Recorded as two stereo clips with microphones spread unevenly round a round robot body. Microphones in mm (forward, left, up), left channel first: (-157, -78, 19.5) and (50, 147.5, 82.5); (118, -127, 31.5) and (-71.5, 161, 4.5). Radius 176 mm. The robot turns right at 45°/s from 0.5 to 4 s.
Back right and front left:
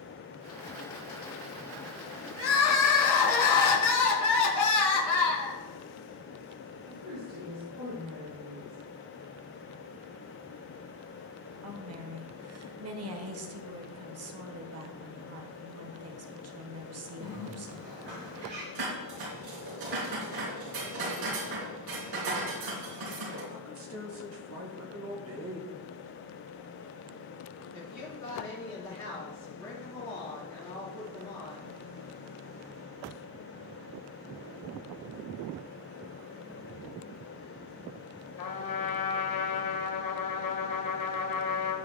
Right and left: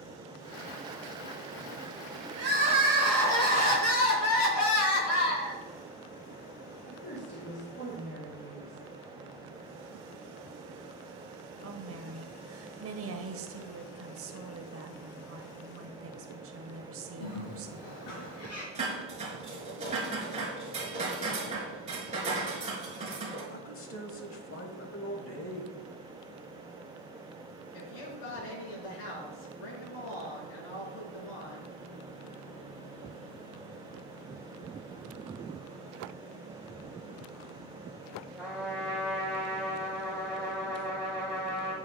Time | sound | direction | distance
2.4 | crying | straight behind | 3 m
6.8 | a woman speaking | 5° left | 5 m
11.6 | a woman speaking | 85° left | 1.6 m
17.2 | a bird | 10° right | 5 m
18.8 | dishes clattering | 50° left | 4 m
23.5 | a man speaking | 5° right | 2.0 m
27.7 | a woman speaking | 50° right | 5 m
38.4 | a trumpet | 145° right | 4 m